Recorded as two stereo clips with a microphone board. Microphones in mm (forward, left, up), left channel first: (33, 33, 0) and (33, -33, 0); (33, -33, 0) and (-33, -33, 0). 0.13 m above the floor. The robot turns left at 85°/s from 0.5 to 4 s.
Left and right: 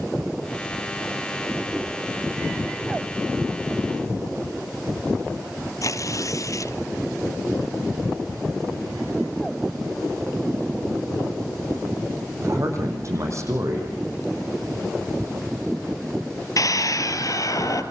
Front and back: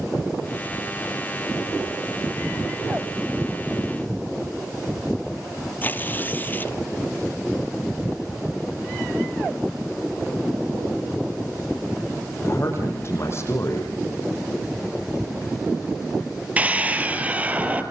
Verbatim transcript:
Hearken to my story.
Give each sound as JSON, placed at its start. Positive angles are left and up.
{"t": 5.8, "sound": "tearing paper", "azimuth_deg": 60, "distance_m": 1.4}
{"t": 12.4, "sound": "a man speaking", "azimuth_deg": -50, "distance_m": 7.0}
{"t": 16.6, "sound": "a scream", "azimuth_deg": 115, "distance_m": 2.5}